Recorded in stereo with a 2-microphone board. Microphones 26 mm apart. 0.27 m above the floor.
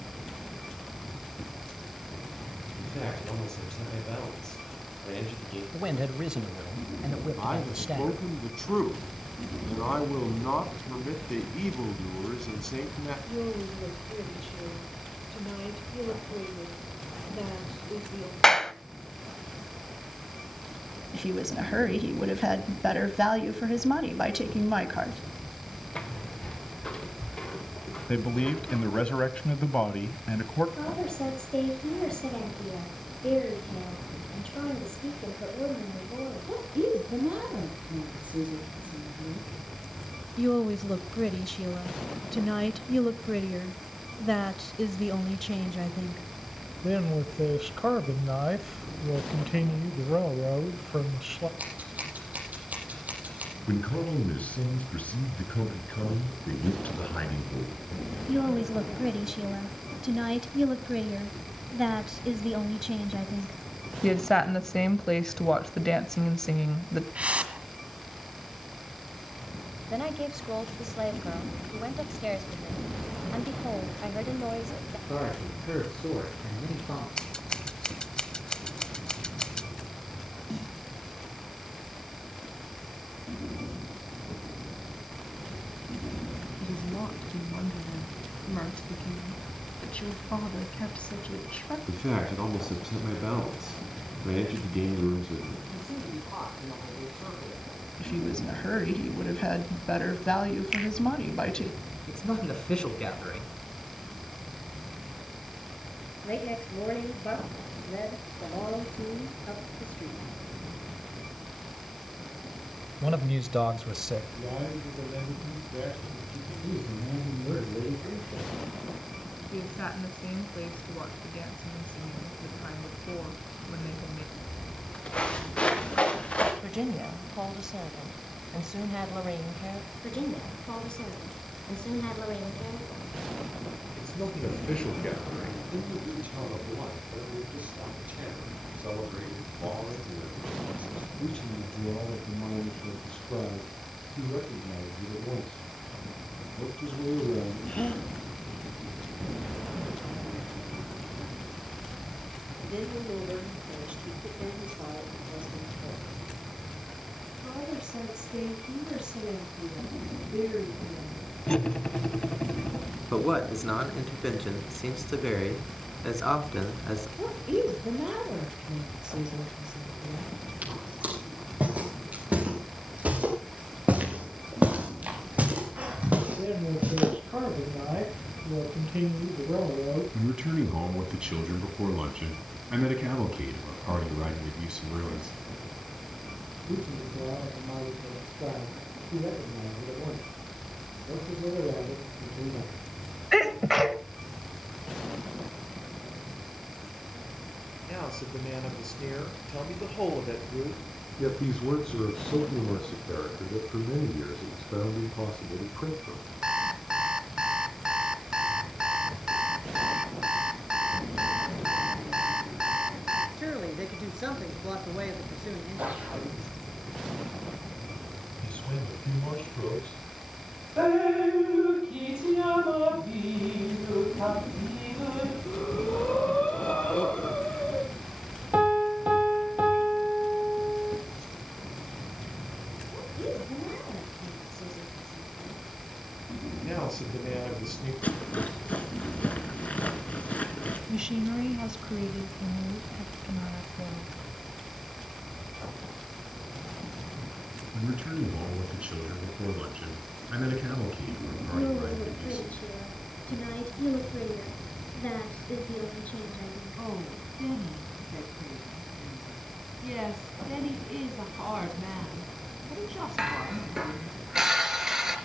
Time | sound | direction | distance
2.8 | a man speaking | 20° left (ahead or behind) | 6.5 m
5.7 | a man speaking | 30° right (ahead or behind) | 1.0 m
7.4 | a man speaking | 15° left (ahead or behind) | 2.5 m
13.3 | a woman speaking | centre (ahead or behind) | 6 m
18.4 | a clap | 20° left (ahead or behind) | 0.9 m
21.1 | a woman speaking | 10° right (ahead or behind) | 1.6 m
25.9 | footsteps | 35° left (ahead or behind) | 3 m
28.1 | a man speaking | 40° left (ahead or behind) | 1.2 m
30.8 | a woman speaking | 30° left (ahead or behind) | 7.5 m
36.5 | a woman speaking | 70° right (ahead or behind) | 9.5 m
40.4 | a woman speaking | 10° left (ahead or behind) | 0.9 m
46.8 | a man speaking | 10° right (ahead or behind) | 1.0 m
51.6 | scissors | 80° right | 7 m
53.7 | a man speaking | 70° left (ahead or behind) | 4 m
58.3 | a woman speaking | 15° right (ahead or behind) | 1.5 m
64.0 | a woman speaking | 15° left (ahead or behind) | 1.1 m
67.2 | a whoosh | 55° right (ahead or behind) | 1.6 m
69.9 | a woman speaking | 20° right (ahead or behind) | 1.3 m
75.1 | a man speaking | 10° left (ahead or behind) | 4 m
77.2 | scissors | 35° left (ahead or behind) | 1.0 m
80.5 | a snare drum | 5° right (ahead or behind) | 1.9 m
86.6 | a woman speaking | 50° left (ahead or behind) | 2 m
91.9 | a man speaking | 20° right (ahead or behind) | 2.5 m
95.7 | a man speaking | 15° right (ahead or behind) | 2.5 m
98.0 | a woman speaking | 30° left (ahead or behind) | 1.6 m
100.7 | a finger snap | 25° right (ahead or behind) | 5 m
102.1 | a man speaking | 35° left (ahead or behind) | 3 m
106.2 | a woman speaking | 75° left (ahead or behind) | 4 m
113.0 | a man speaking | 15° right (ahead or behind) | 1.0 m
114.3 | a man speaking | 50° right (ahead or behind) | 7.5 m
116.6 | a man speaking | 20° right (ahead or behind) | 7 m
119.5 | a woman speaking | 65° left (ahead or behind) | 2.5 m
124.3 | footsteps | 40° left (ahead or behind) | 7 m
126.6 | a woman speaking | 20° right (ahead or behind) | 1.3 m
130.0 | a woman speaking | 40° left (ahead or behind) | 4 m
133.9 | a man speaking | 35° left (ahead or behind) | 4.5 m
135.7 | a man speaking | 80° right | 7.5 m
141.2 | a man speaking | 30° left (ahead or behind) | 7.5 m
147.7 | a gasp | 50° left (ahead or behind) | 2.5 m
152.7 | a woman speaking | 45° right (ahead or behind) | 5 m
157.4 | a woman speaking | 35° right (ahead or behind) | 8.5 m
161.5 | cutlery clinking | 40° left (ahead or behind) | 1.0 m
163.1 | a man speaking | 5° left (ahead or behind) | 2.5 m
167.2 | a woman speaking | 35° right (ahead or behind) | 5.5 m
170.6 | footsteps | 70° right (ahead or behind) | 9 m
176.4 | a man speaking | 75° right (ahead or behind) | 7.5 m
180.1 | a man speaking | 35° right (ahead or behind) | 2 m
186.7 | a man speaking | 70° right (ahead or behind) | 6.5 m
193.3 | a sneeze | 5° right (ahead or behind) | 1.1 m
197.9 | a man speaking | 15° left (ahead or behind) | 4.5 m
201.2 | a man speaking | 25° left (ahead or behind) | 3 m
206.4 | an alarm clock | 30° right (ahead or behind) | 1.0 m
213.4 | a man speaking | 25° right (ahead or behind) | 3.5 m
215.8 | a whoosh | 80° right | 8 m
218.4 | a man speaking | 50° left (ahead or behind) | 8.5 m
220.8 | dripping | 35° right (ahead or behind) | 8 m
225.4 | breathing | 45° left (ahead or behind) | 7.5 m
228.5 | a piano | 70° right (ahead or behind) | 3.5 m
232.9 | a woman speaking | 15° left (ahead or behind) | 7.5 m
236.6 | a man speaking | 5° left (ahead or behind) | 6.5 m
238.0 | a rattle | 70° left (ahead or behind) | 2.5 m
240.9 | a woman speaking | 25° right (ahead or behind) | 1.2 m
247.7 | a man speaking | 50° right (ahead or behind) | 4 m
251.5 | a woman speaking | 75° left (ahead or behind) | 5 m
256.8 | a woman speaking | 15° right (ahead or behind) | 2.5 m
263.2 | dishes clattering | 15° right (ahead or behind) | 2.5 m